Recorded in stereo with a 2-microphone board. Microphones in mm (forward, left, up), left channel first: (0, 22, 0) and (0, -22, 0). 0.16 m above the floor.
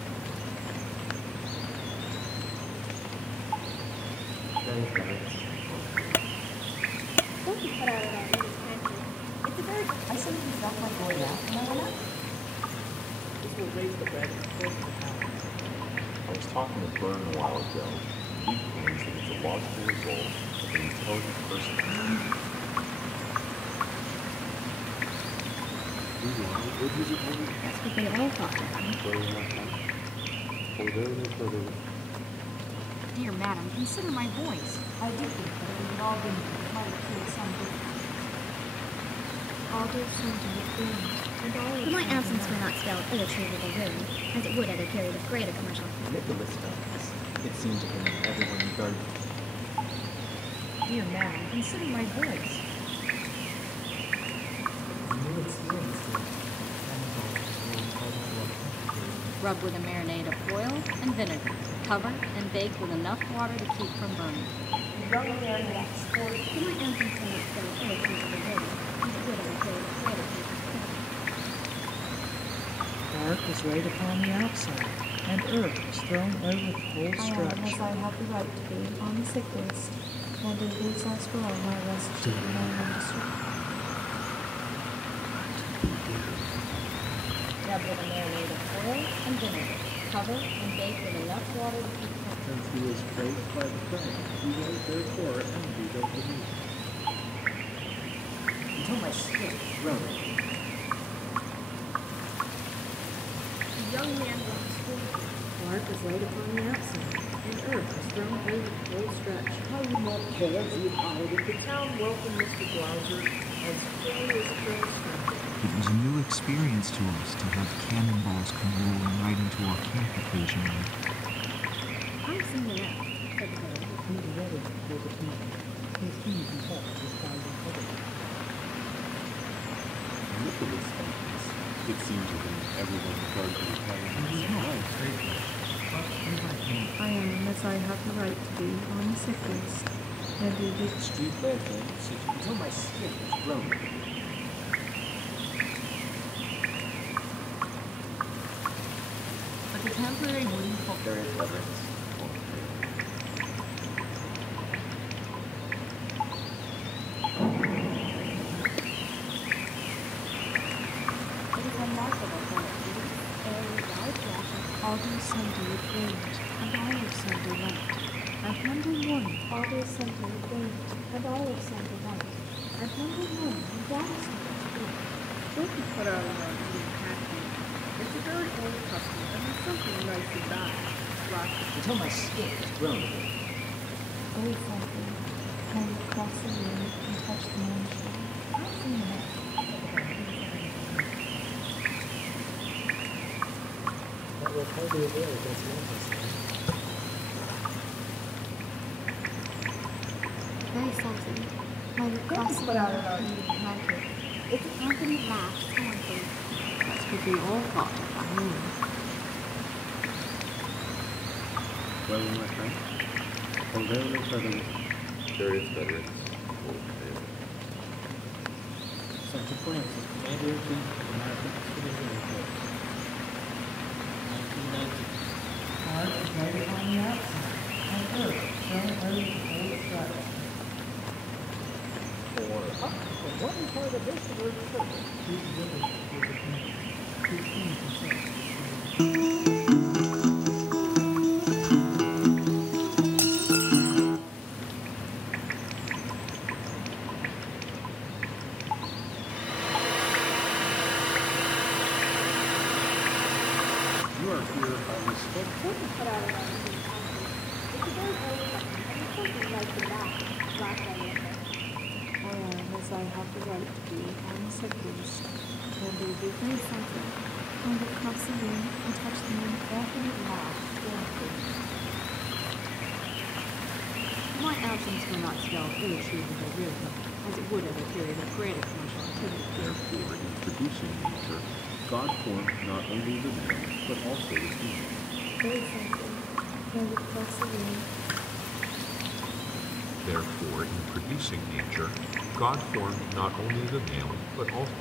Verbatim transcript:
I said you drop my board now. No, why not? This will raise the bread and force the power. I was talking to Bern a while ago. He claims that it's a logical result of an intelligent person. That's what they all thought. Dear madam, consider my voice. I did think that we had all been might have killed some different. All those seem to have been, and all but my absence will not spell irretrievable ruin, as it would at a period of greater commercial. Nicholas felt this. It seemed to him that everyone regarded him. Dear madam, consider my voice. Rub with a marinade of oil and vinegar. Cover and bake with enough water to keep from burning. Rub with marinade of oil. But my absence will not spell irretrievable ruin. Dark is laid upon the outside, and earth is thrown over the whole structure. I am as I have the right to be on the sick list, and it is as well my rest should remain undisturbed. Rub with a marinade of oil and vinegar. Cover and bake with enough water to keep from burning. Since he was praised by the prey, he was therefore envied of the meat. Until my skin is ruined. The young man was scornful. Bark was laid upon the outside, and earth was thrown over the whole stretch. How you not care if you hired it? The town welcomed Mister Glauser as fully as Prince. It was a new experience to us to have cannonballs come rolling right into our camp occasionally. I've seen it out, said Claire. He's ready for the people. His keys and touch is found in public. Nicholas felt this. It seemed to him everyone regarded his pattern as right. I am as I have the right to be on the sick list. And you did street lantern until my skin was grown. But the temporary wooden filter is reverence. Sunday it rained, and all of Sunday night. At Monday morning, all day Sunday it rained, and all of Sunday night. At Monday morning, and all of Sunday it don't be put out of our eating happy. It's a very old custom, and there's something nice about it. Right. Until my skin is grown. Old something, hang across the room and touch the moon's shore. I've seen that. We'll probably avoid against Memphis. Very salty. Hang across the room and touch it. It's an Anthony laughs, scornfully. That's what we all thought at that moment. Well, my friend, from there no further. Various veterans will fail. Sergeant Francis, Commander-in-Chief of the American Expeditionary Force. nineteen ninety. Heart is right on the outside, and earth thrown over the whole structure. For up from one part of this earth surface, whose village is the king, whose king himself. My absence will not spell irretrievable ruin, as it would at a period of greater commercial activity. Therefore, in producing nature, God formed not only the man, but also the female. Very something, and across the room. Therefore, in producing nature, God formed not only the male, but also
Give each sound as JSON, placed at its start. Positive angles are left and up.
{"t": 4.7, "sound": "a man speaking", "side_deg": -75, "distance_m": 5.5}
{"t": 6.1, "sound": "a clunk", "side_deg": 60, "distance_m": 0.5}
{"t": 7.5, "sound": "a woman speaking", "side_deg": 40, "distance_m": 3.5}
{"t": 10.1, "sound": "a woman speaking", "side_deg": 65, "distance_m": 8.5}
{"t": 13.4, "sound": "a man speaking", "side_deg": 45, "distance_m": 4.0}
{"t": 16.3, "sound": "a man speaking", "side_deg": -5, "distance_m": 5.5}
{"t": 21.8, "sound": "a gasp", "side_deg": 70, "distance_m": 9.0}
{"t": 26.2, "sound": "a man speaking", "side_deg": -25, "distance_m": 1.8}
{"t": 27.6, "sound": "a woman speaking", "side_deg": 15, "distance_m": 2.0}
{"t": 29.0, "sound": "a man speaking", "side_deg": 40, "distance_m": 4.5}
{"t": 33.1, "sound": "a woman speaking", "side_deg": -15, "distance_m": 1.2}
{"t": 35.0, "sound": "a woman speaking", "side_deg": 65, "distance_m": 5.5}
{"t": 39.7, "sound": "a woman speaking", "side_deg": 35, "distance_m": 1.2}
{"t": 41.9, "sound": "a woman speaking", "side_deg": 5, "distance_m": 1.9}
{"t": 46.0, "sound": "a man speaking", "side_deg": -5, "distance_m": 6.0}
{"t": 48.1, "sound": "tapping", "side_deg": -45, "distance_m": 1.0}
{"t": 50.9, "sound": "a woman speaking", "side_deg": -25, "distance_m": 3.5}
{"t": 54.9, "sound": "a man speaking", "side_deg": 50, "distance_m": 9.0}
{"t": 59.4, "sound": "a woman speaking", "side_deg": 0, "distance_m": 1.0}
{"t": 64.9, "sound": "a woman speaking", "side_deg": 60, "distance_m": 7.5}
{"t": 66.5, "sound": "a woman speaking", "side_deg": 20, "distance_m": 3.0}
{"t": 73.1, "sound": "a woman speaking", "side_deg": -15, "distance_m": 2.5}
{"t": 77.2, "sound": "a woman speaking", "side_deg": -45, "distance_m": 6.0}
{"t": 82.2, "sound": "whispering", "side_deg": 30, "distance_m": 1.6}
{"t": 87.7, "sound": "a woman speaking", "side_deg": -35, "distance_m": 5.0}
{"t": 92.4, "sound": "a man speaking", "side_deg": 5, "distance_m": 2.5}
{"t": 98.8, "sound": "a man speaking", "side_deg": 25, "distance_m": 9.0}
{"t": 103.8, "sound": "a woman speaking", "side_deg": -40, "distance_m": 3.0}
{"t": 105.6, "sound": "a woman speaking", "side_deg": -55, "distance_m": 3.0}
{"t": 109.7, "sound": "a man speaking", "side_deg": 25, "distance_m": 5.0}
{"t": 111.5, "sound": "a woman speaking", "side_deg": 40, "distance_m": 2.0}
{"t": 115.6, "sound": "a man speaking", "side_deg": 10, "distance_m": 1.1}
{"t": 122.3, "sound": "a woman speaking", "side_deg": 25, "distance_m": 2.0}
{"t": 124.1, "sound": "a man speaking", "side_deg": -10, "distance_m": 3.0}
{"t": 130.3, "sound": "a man speaking", "side_deg": -50, "distance_m": 3.0}
{"t": 134.2, "sound": "a man speaking", "side_deg": 40, "distance_m": 2.0}
{"t": 137.0, "sound": "a woman speaking", "side_deg": -35, "distance_m": 1.7}
{"t": 141.0, "sound": "a man speaking", "side_deg": 10, "distance_m": 5.5}
{"t": 142.3, "sound": "a man speaking", "side_deg": -50, "distance_m": 8.0}
{"t": 149.7, "sound": "a woman speaking", "side_deg": 25, "distance_m": 1.2}
{"t": 151.1, "sound": "a man speaking", "side_deg": -50, "distance_m": 5.5}
{"t": 157.3, "sound": "a door slam", "side_deg": 25, "distance_m": 9.0}
{"t": 158.8, "sound": "a clap", "side_deg": 25, "distance_m": 2.5}
{"t": 161.6, "sound": "a woman speaking", "side_deg": 30, "distance_m": 5.0}
{"t": 164.8, "sound": "a woman speaking", "side_deg": 5, "distance_m": 1.2}
{"t": 169.5, "sound": "a woman speaking", "side_deg": -40, "distance_m": 9.5}
{"t": 175.6, "sound": "a woman speaking", "side_deg": -45, "distance_m": 3.0}
{"t": 181.8, "sound": "a man speaking", "side_deg": -5, "distance_m": 8.0}
{"t": 184.4, "sound": "a woman speaking", "side_deg": 20, "distance_m": 5.0}
{"t": 188.6, "sound": "a woman speaking", "side_deg": 55, "distance_m": 2.5}
{"t": 194.4, "sound": "a man speaking", "side_deg": -65, "distance_m": 2.5}
{"t": 196.5, "sound": "a splash", "side_deg": 55, "distance_m": 2.5}
{"t": 200.7, "sound": "a woman speaking", "side_deg": -15, "distance_m": 1.5}
{"t": 202.3, "sound": "a woman speaking", "side_deg": -30, "distance_m": 5.0}
{"t": 204.8, "sound": "a woman speaking", "side_deg": -40, "distance_m": 1.3}
{"t": 206.9, "sound": "a woman speaking", "side_deg": 15, "distance_m": 1.5}
{"t": 212.1, "sound": "a man speaking", "side_deg": -20, "distance_m": 2.0}
{"t": 215.4, "sound": "a man speaking", "side_deg": 40, "distance_m": 2.5}
{"t": 219.3, "sound": "a man speaking", "side_deg": 15, "distance_m": 5.5}
{"t": 225.8, "sound": "a woman speaking", "side_deg": 60, "distance_m": 10.0}
{"t": 232.3, "sound": "a man speaking", "side_deg": 0, "distance_m": 3.5}
{"t": 235.3, "sound": "a man speaking", "side_deg": 70, "distance_m": 4.5}
{"t": 239.0, "sound": "a guitar", "side_deg": -15, "distance_m": 1.4}
{"t": 243.2, "sound": "dishes clattering", "side_deg": -75, "distance_m": 4.0}
{"t": 249.3, "sound": "a hair dryer", "side_deg": -30, "distance_m": 2.0}
{"t": 254.1, "sound": "a man speaking", "side_deg": 25, "distance_m": 6.5}
{"t": 255.6, "sound": "a woman speaking", "side_deg": 40, "distance_m": 5.0}
{"t": 262.2, "sound": "a woman speaking", "side_deg": -60, "distance_m": 3.5}
{"t": 266.4, "sound": "a woman speaking", "side_deg": -45, "distance_m": 1.9}
{"t": 269.7, "sound": "a woman speaking", "side_deg": -15, "distance_m": 9.5}
{"t": 274.3, "sound": "a woman speaking", "side_deg": 10, "distance_m": 1.6}
{"t": 279.6, "sound": "a man speaking", "side_deg": 10, "distance_m": 1.6}
{"t": 285.4, "sound": "a woman speaking", "side_deg": 55, "distance_m": 3.0}
{"t": 288.1, "sound": "a camera shutter", "side_deg": -45, "distance_m": 2.5}
{"t": 290.1, "sound": "a man speaking", "side_deg": -20, "distance_m": 1.5}